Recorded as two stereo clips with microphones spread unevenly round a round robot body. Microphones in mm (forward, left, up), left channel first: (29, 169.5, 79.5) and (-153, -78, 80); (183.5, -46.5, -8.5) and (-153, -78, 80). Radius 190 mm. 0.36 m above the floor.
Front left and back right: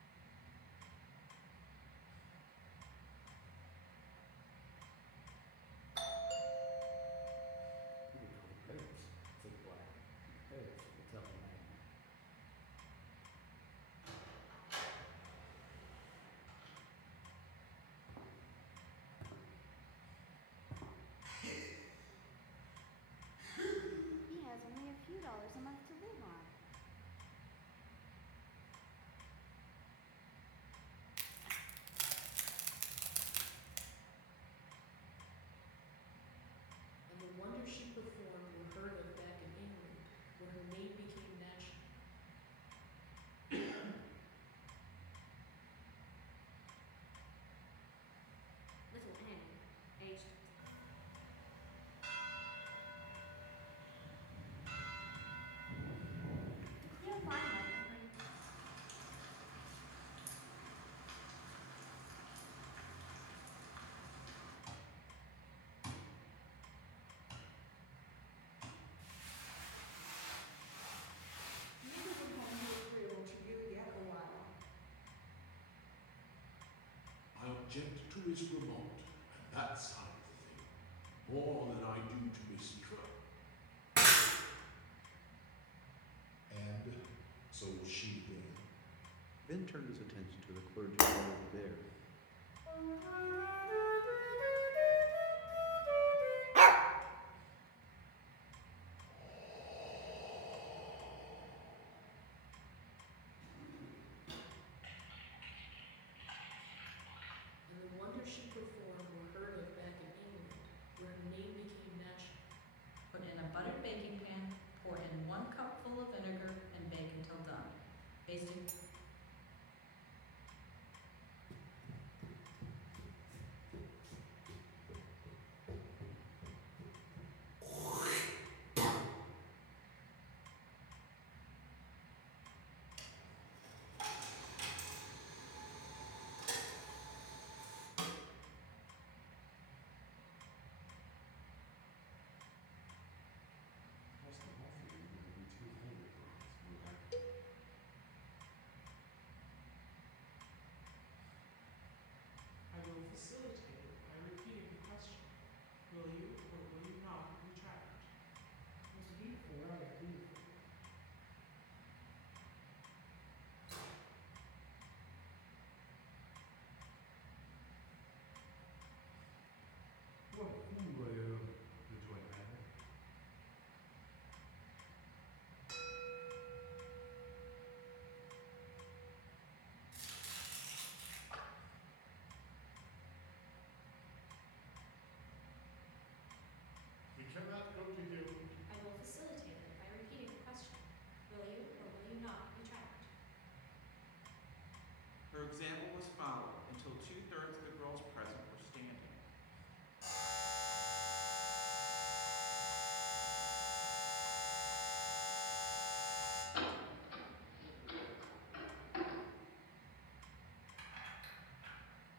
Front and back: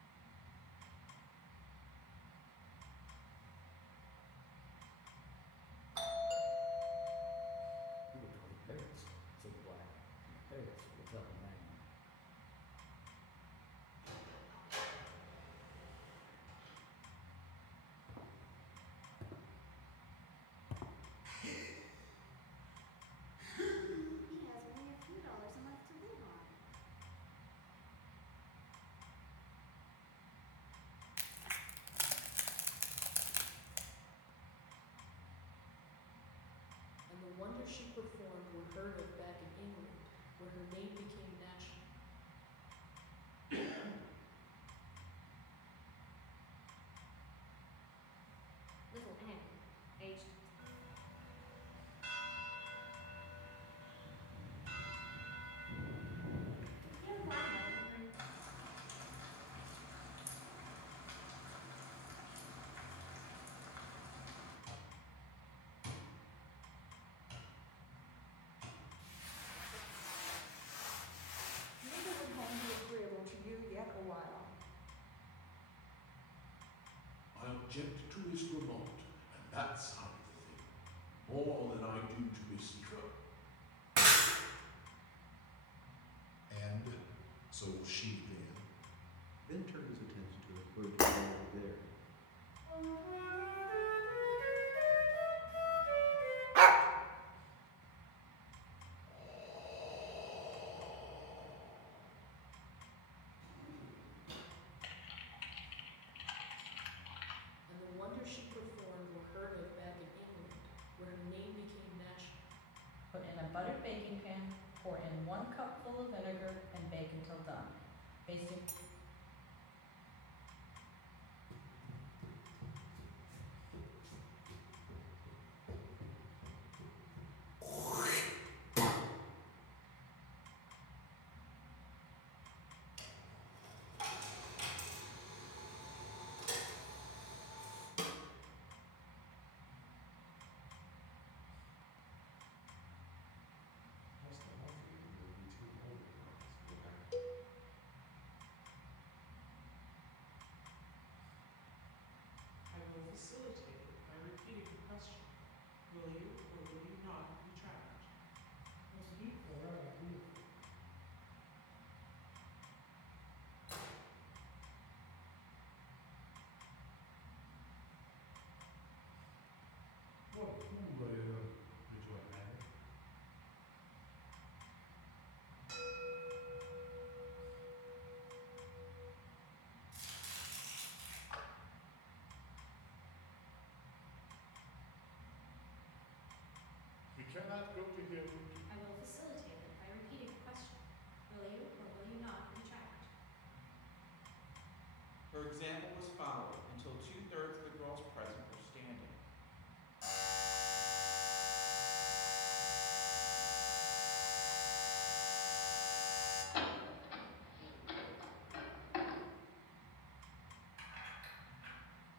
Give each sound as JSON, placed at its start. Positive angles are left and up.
{"t": 6.0, "sound": "a doorbell", "azimuth_deg": -155, "distance_m": 1.5}
{"t": 8.1, "sound": "a man speaking", "azimuth_deg": -20, "distance_m": 0.9}
{"t": 14.0, "sound": "a sliding door", "azimuth_deg": -165, "distance_m": 2.5}
{"t": 18.1, "sound": "footsteps", "azimuth_deg": -130, "distance_m": 1.8}
{"t": 21.2, "sound": "a gasp", "azimuth_deg": -175, "distance_m": 3.0}
{"t": 24.3, "sound": "a woman speaking", "azimuth_deg": 135, "distance_m": 0.8}
{"t": 31.2, "sound": "a crack", "azimuth_deg": -90, "distance_m": 0.6}
{"t": 37.1, "sound": "a woman speaking", "azimuth_deg": 30, "distance_m": 1.4}
{"t": 43.5, "sound": "a cough", "azimuth_deg": -145, "distance_m": 3.5}
{"t": 48.9, "sound": "a woman speaking", "azimuth_deg": 75, "distance_m": 1.3}
{"t": 50.6, "sound": "a bell", "azimuth_deg": -150, "distance_m": 1.9}
{"t": 56.8, "sound": "a woman speaking", "azimuth_deg": 155, "distance_m": 2.5}
{"t": 58.1, "sound": "frying", "azimuth_deg": -85, "distance_m": 1.7}
{"t": 64.7, "sound": "an alarm clock", "azimuth_deg": 155, "distance_m": 2.5}
{"t": 69.0, "sound": "footsteps", "azimuth_deg": -105, "distance_m": 1.6}
{"t": 71.8, "sound": "a woman speaking", "azimuth_deg": -80, "distance_m": 1.5}
{"t": 77.3, "sound": "a man speaking", "azimuth_deg": 65, "distance_m": 1.5}
{"t": 84.0, "sound": "breaking glass", "azimuth_deg": 175, "distance_m": 2.5}
{"t": 86.5, "sound": "a man speaking", "azimuth_deg": -10, "distance_m": 1.3}
{"t": 89.4, "sound": "a man speaking", "azimuth_deg": 140, "distance_m": 1.1}
{"t": 91.0, "sound": "breaking glass", "azimuth_deg": 85, "distance_m": 1.0}
{"t": 92.7, "sound": "a flute", "azimuth_deg": 155, "distance_m": 2.0}
{"t": 96.5, "sound": "a dog barking", "azimuth_deg": 160, "distance_m": 0.6}
{"t": 99.1, "sound": "breathing", "azimuth_deg": 10, "distance_m": 1.6}
{"t": 103.4, "sound": "a drawer", "azimuth_deg": 180, "distance_m": 3.0}
{"t": 104.8, "sound": "typing on a keyboard", "azimuth_deg": -30, "distance_m": 0.9}
{"t": 107.7, "sound": "a woman speaking", "azimuth_deg": -115, "distance_m": 1.5}
{"t": 113.1, "sound": "a woman speaking", "azimuth_deg": 90, "distance_m": 1.4}
{"t": 118.7, "sound": "cutlery clinking", "azimuth_deg": -95, "distance_m": 0.6}
{"t": 121.5, "sound": "running footsteps", "azimuth_deg": 180, "distance_m": 1.2}
{"t": 127.6, "sound": "throat clearing", "azimuth_deg": -60, "distance_m": 1.6}
{"t": 133.0, "sound": "a dropped coin", "azimuth_deg": -130, "distance_m": 2.0}
{"t": 138.0, "sound": "a snare drum", "azimuth_deg": -105, "distance_m": 1.2}
{"t": 144.2, "sound": "a man speaking", "azimuth_deg": 160, "distance_m": 3.5}
{"t": 147.1, "sound": "a cowbell", "azimuth_deg": 25, "distance_m": 0.5}
{"t": 152.7, "sound": "a woman speaking", "azimuth_deg": -160, "distance_m": 3.0}
{"t": 158.9, "sound": "a man speaking", "azimuth_deg": -110, "distance_m": 2.5}
{"t": 163.7, "sound": "a gunshot", "azimuth_deg": -70, "distance_m": 1.2}
{"t": 170.3, "sound": "a man speaking", "azimuth_deg": 160, "distance_m": 3.0}
{"t": 175.7, "sound": "a bell", "azimuth_deg": -165, "distance_m": 3.0}
{"t": 179.9, "sound": "chopping", "azimuth_deg": -135, "distance_m": 2.5}
{"t": 181.3, "sound": "a clap", "azimuth_deg": -35, "distance_m": 2.5}
{"t": 187.2, "sound": "a man speaking", "azimuth_deg": -105, "distance_m": 1.6}
{"t": 188.7, "sound": "a woman speaking", "azimuth_deg": 175, "distance_m": 3.0}
{"t": 195.3, "sound": "a woman speaking", "azimuth_deg": 50, "distance_m": 1.2}
{"t": 200.0, "sound": "a buzzer", "azimuth_deg": -5, "distance_m": 1.8}
{"t": 206.5, "sound": "a door slam", "azimuth_deg": 10, "distance_m": 1.6}
{"t": 210.8, "sound": "keys jangling", "azimuth_deg": -150, "distance_m": 2.5}